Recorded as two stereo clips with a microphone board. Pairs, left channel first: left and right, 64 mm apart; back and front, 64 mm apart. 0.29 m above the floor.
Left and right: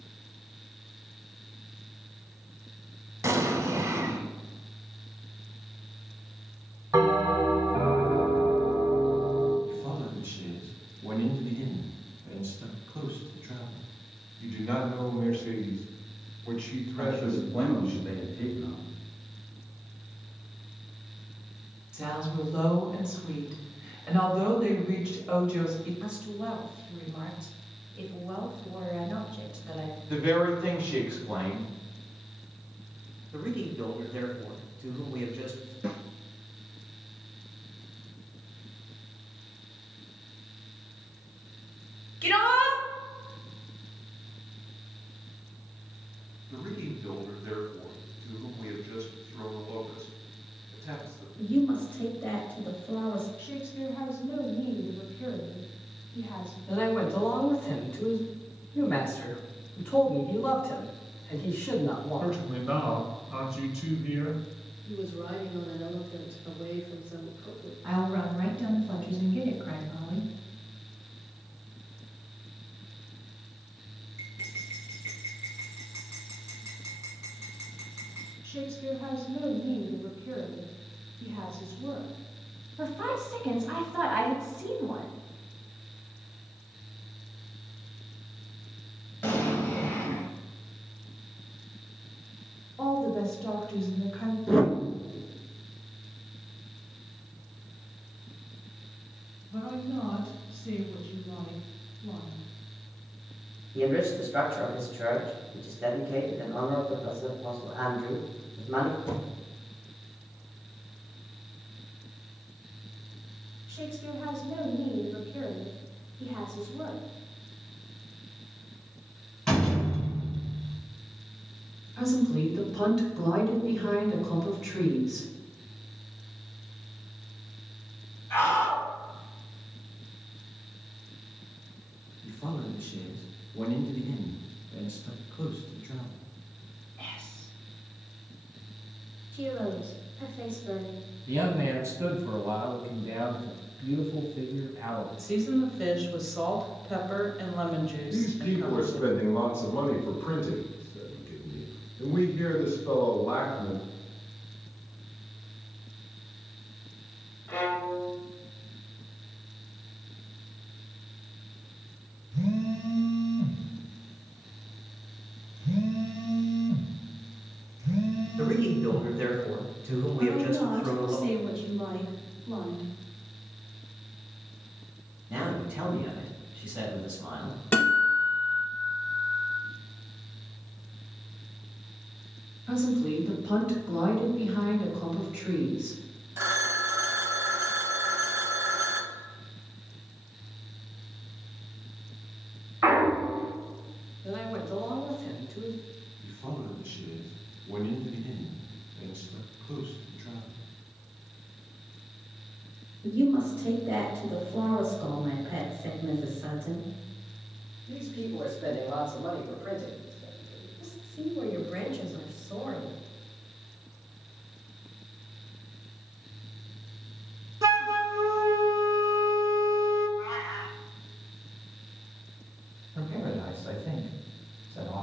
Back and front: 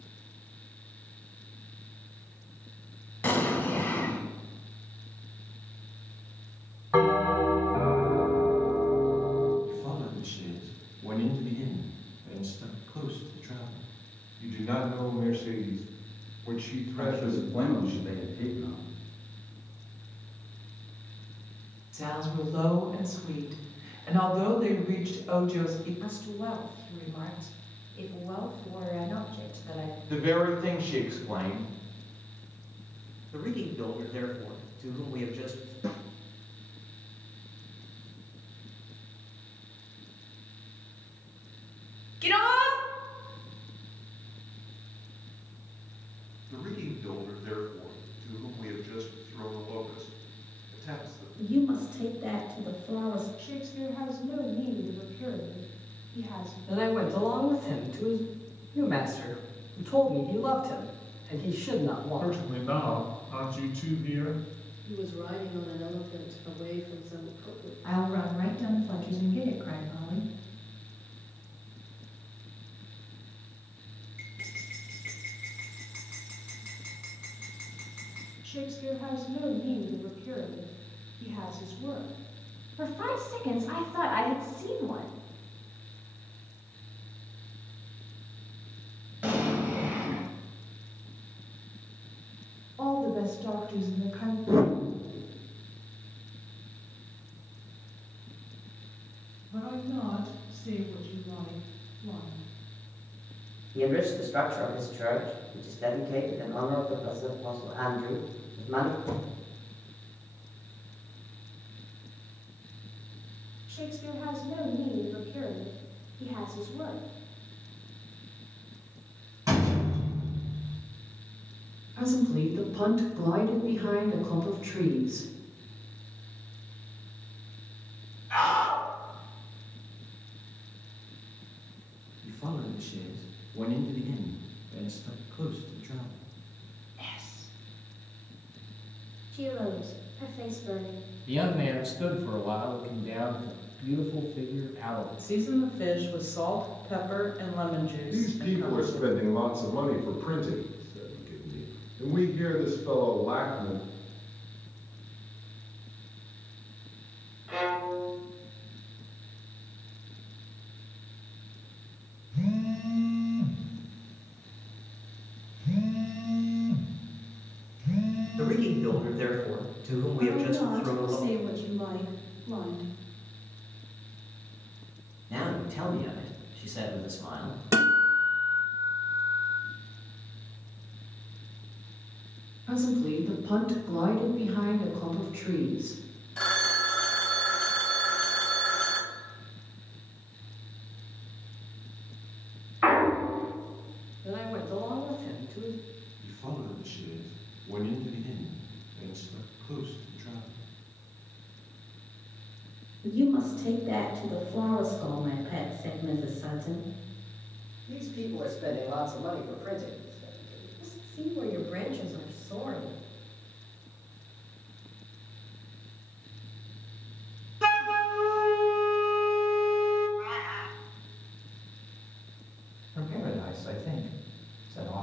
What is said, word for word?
Followed the stairs, went into the inn, and stuck close to the traveler. You do not know Mercedes. When she I should have plainly obeyed Peyton. Sounds were low and sweet, and although they reached Ojo's, as to wealth, he remarked, if wealth were an object that I... The very thing, she explained. The rigging builder, therefore, to whom we have just... Get off! The rigging builder, therefore, to whom we have just thrown a locust, attempts the... You must take that to the flowers. Shakespeare has no need of a Puritan. He has... Then I went along with him to his new master, who told me he loved him, and he should not want. Certainly not. Aren't you two here? He was riding on an elephant away from some couplet. I'll run right down to Fletcher's and get it, cried Polly. Shakespeare has no need of a Puritan. He has his work. For five seconds, I thought I had seen one. All the best doctors in the country. Why not say what you like, one? He enriched the structure of his church, which is dedicated in honor of the Blessed Apostle Andrew, with money. Shakespeare has no need of a Puritan. He has his work. Presently, the punt glided behind a clump of trees. He followed the chaise, went into the inn, and stuck close to the traveler. Yes. She arose, her face burning. The young man stood for a while, looking down at the beautiful figure of Alice. Season the fish with salt, pepper, and lemon juice. These people are spending lots of money for printing, said McGivney. And we hear this fellow Lackman. The rigging builder, therefore, to whom we have just thrown a loan. Say what you like, London. Now you tell me of it, she said with a smile. Presently, the punt glided behind a clump of trees. Then I went along with him to his... He followed the chaise, went into the inn, and stuck close to the traveler. You must take that to the flower stall, my pet, said Missus Sutton. These people are spending lots of money for printing. Just see where your branches are soaring.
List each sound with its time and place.
3.2 s an explosion: 125° right, 0.6 m
6.9 s a bell: 55° right, 2.0 m
9.6 s a man speaking: 55° right, 1.6 m
14.4 s a man speaking: 145° left, 1.1 m
17.0 s a man speaking: 165° left, 1.2 m
21.9 s a woman speaking: 50° right, 1.3 m
26.0 s a woman speaking: 155° right, 1.0 m
30.1 s a woman speaking: 40° right, 1.5 m
33.3 s a man speaking: 105° right, 0.9 m
35.8 s a snare drum: 15° right, 0.9 m
42.2 s a shout: 125° left, 1.2 m
46.5 s a man speaking: 65° right, 2.0 m
51.4 s a woman speaking: 55° left, 1.3 m
53.4 s a woman speaking: 115° left, 1.8 m
56.7 s a man speaking: 65° left, 1.6 m
62.2 s a man speaking: 155° right, 0.9 m
64.8 s a woman speaking: 50° right, 1.3 m
67.8 s a woman speaking: 145° right, 1.4 m
74.2 s cutlery clinking: 55° right, 1.5 m
78.4 s a woman speaking: 70° right, 1.7 m
82.8 s a woman speaking: 20° right, 1.7 m
89.2 s an explosion: 50° left, 0.8 m
92.8 s a woman speaking: 25° left, 1.2 m
94.5 s a whoosh: 10° left, 0.7 m
99.5 s a woman speaking: 30° right, 1.6 m
103.7 s a man speaking: 40° right, 1.3 m
109.0 s a whoosh: 135° left, 1.1 m
113.7 s a woman speaking: 65° right, 1.8 m
119.5 s a door slam: 5° left, 1.6 m
122.0 s a woman speaking: 5° right, 1.9 m
128.3 s a scream: 115° left, 1.4 m
132.2 s a man speaking: 85° left, 1.4 m
137.0 s whispering: 60° left, 1.0 m
139.3 s a woman speaking: 45° right, 1.1 m
141.3 s a man speaking: 80° right, 1.4 m
145.2 s a woman speaking: straight behind, 1.0 m
148.1 s a man speaking: 130° left, 1.5 m
157.5 s a violin: 80° left, 0.5 m
162.3 s a phone buzzing: 80° right, 1.0 m
168.4 s a man speaking: 45° right, 2.0 m
170.2 s a woman speaking: 15° right, 1.9 m
175.3 s a man speaking: 40° right, 1.7 m
177.7 s a guitar: 25° left, 0.8 m
182.7 s a woman speaking: 25° right, 1.5 m
186.4 s a phone ringing: 110° right, 0.7 m
192.8 s a clunk: 55° right, 0.7 m
194.2 s a man speaking: straight ahead, 1.4 m
196.2 s a man speaking: 35° right, 1.9 m
203.0 s a woman speaking: 55° right, 1.3 m
207.9 s a man speaking: 15° right, 1.9 m
210.8 s a woman speaking: 20° right, 1.2 m
217.6 s a flute: 75° right, 0.6 m
220.2 s a cat meowing: 100° left, 0.6 m
222.9 s a man speaking: 60° right, 1.7 m